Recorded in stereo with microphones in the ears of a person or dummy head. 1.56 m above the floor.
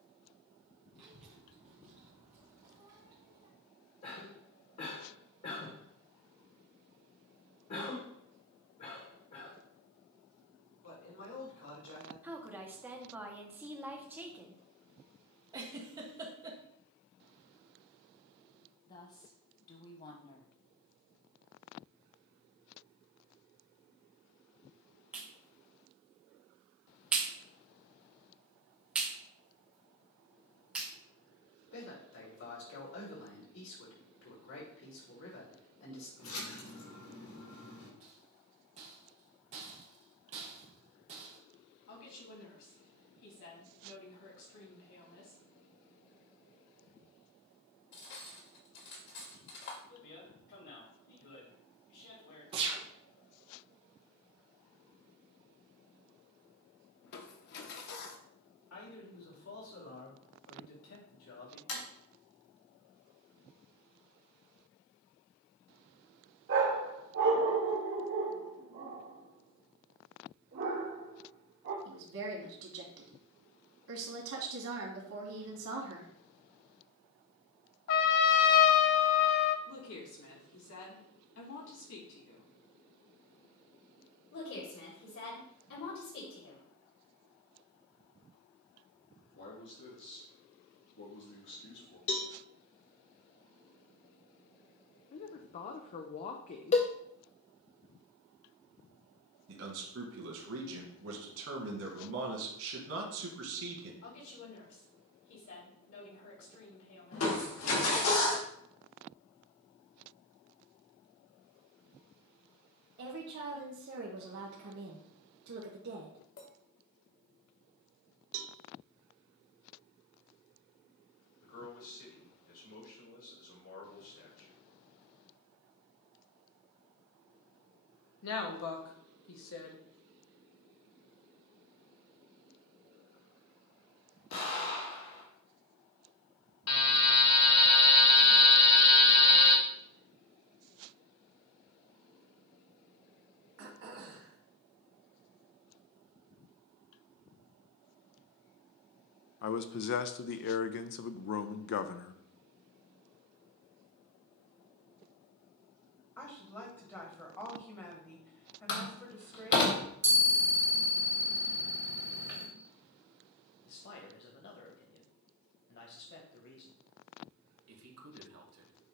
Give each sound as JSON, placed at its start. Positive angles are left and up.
{"t": 0.9, "sound": "a child speaking", "side_deg": -20, "distance_m": 0.6}
{"t": 4.0, "sound": "a cough", "side_deg": 45, "distance_m": 1.6}
{"t": 10.8, "sound": "a man speaking", "side_deg": 75, "distance_m": 4.5}
{"t": 12.2, "sound": "a woman speaking", "side_deg": -5, "distance_m": 1.2}
{"t": 15.5, "sound": "a giggle", "side_deg": -15, "distance_m": 1.1}
{"t": 18.9, "sound": "a woman speaking", "side_deg": 30, "distance_m": 1.2}
{"t": 25.1, "sound": "a clap", "side_deg": 0, "distance_m": 1.0}
{"t": 31.7, "sound": "a man speaking", "side_deg": 85, "distance_m": 3.5}
{"t": 36.2, "sound": "a splash", "side_deg": 80, "distance_m": 3.0}
{"t": 38.0, "sound": "a rattle", "side_deg": -30, "distance_m": 1.2}
{"t": 41.9, "sound": "a woman speaking", "side_deg": 65, "distance_m": 2.5}
{"t": 47.9, "sound": "cutlery clinking", "side_deg": 55, "distance_m": 1.7}
{"t": 49.9, "sound": "a man speaking", "side_deg": 70, "distance_m": 4.0}
{"t": 52.5, "sound": "a gunshot", "side_deg": -25, "distance_m": 1.0}
{"t": 57.0, "sound": "crushing", "side_deg": 50, "distance_m": 1.0}
{"t": 58.7, "sound": "a man speaking", "side_deg": 80, "distance_m": 4.0}
{"t": 61.7, "sound": "tapping", "side_deg": 85, "distance_m": 3.0}
{"t": 66.5, "sound": "a dog barking", "side_deg": -60, "distance_m": 1.9}
{"t": 71.8, "sound": "a woman speaking", "side_deg": -80, "distance_m": 2.5}
{"t": 77.9, "sound": "a trumpet", "side_deg": 55, "distance_m": 0.6}
{"t": 79.7, "sound": "a woman speaking", "side_deg": 70, "distance_m": 4.0}
{"t": 84.3, "sound": "a woman speaking", "side_deg": 85, "distance_m": 3.5}
{"t": 89.3, "sound": "a man speaking", "side_deg": 80, "distance_m": 3.5}
{"t": 92.1, "sound": "a cowbell", "side_deg": 50, "distance_m": 0.8}
{"t": 95.1, "sound": "a woman speaking", "side_deg": 45, "distance_m": 0.6}
{"t": 96.7, "sound": "a cowbell", "side_deg": 45, "distance_m": 0.7}
{"t": 99.5, "sound": "a man speaking", "side_deg": -80, "distance_m": 2.0}
{"t": 104.0, "sound": "a woman speaking", "side_deg": 85, "distance_m": 4.0}
{"t": 107.1, "sound": "crushing", "side_deg": 80, "distance_m": 3.0}
{"t": 113.0, "sound": "a woman speaking", "side_deg": -50, "distance_m": 1.1}
{"t": 116.4, "sound": "a clink", "side_deg": 60, "distance_m": 2.5}
{"t": 118.3, "sound": "a cowbell", "side_deg": -65, "distance_m": 0.6}
{"t": 121.4, "sound": "a man speaking", "side_deg": 75, "distance_m": 3.5}
{"t": 128.2, "sound": "a woman speaking", "side_deg": 80, "distance_m": 1.5}
{"t": 134.3, "sound": "an explosion", "side_deg": 80, "distance_m": 3.5}
{"t": 136.7, "sound": "a buzzer", "side_deg": 80, "distance_m": 1.5}
{"t": 143.6, "sound": "throat clearing", "side_deg": -55, "distance_m": 1.1}
{"t": 149.4, "sound": "a man speaking", "side_deg": 55, "distance_m": 0.5}
{"t": 156.2, "sound": "a woman speaking", "side_deg": 20, "distance_m": 1.5}
{"t": 158.7, "sound": "a door slam", "side_deg": 60, "distance_m": 1.7}
{"t": 160.0, "sound": "a chime", "side_deg": -10, "distance_m": 1.8}
{"t": 163.7, "sound": "a man speaking", "side_deg": 50, "distance_m": 1.7}
{"t": 167.7, "sound": "a man speaking", "side_deg": -90, "distance_m": 1.9}